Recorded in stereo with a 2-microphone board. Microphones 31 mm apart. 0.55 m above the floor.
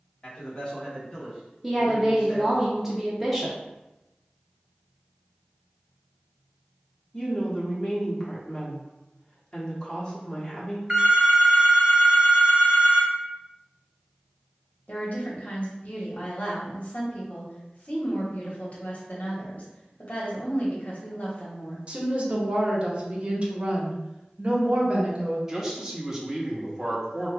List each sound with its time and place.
0.2 s a man speaking: 30° left (ahead or behind), 1.4 m; by 2.6 s 15° right (ahead or behind), 1.3 m
1.6 s a woman speaking: 10° right (ahead or behind), 0.6 m
7.1 s a woman speaking: 25° left (ahead or behind), 1.1 m
10.9 s a phone ringing: 25° right (ahead or behind), 1.7 m
14.9 s a woman speaking: 45° left (ahead or behind), 1.2 m
21.9 s a woman speaking: 40° right (ahead or behind), 1.0 m
25.5 s a man speaking: 15° right (ahead or behind), 0.8 m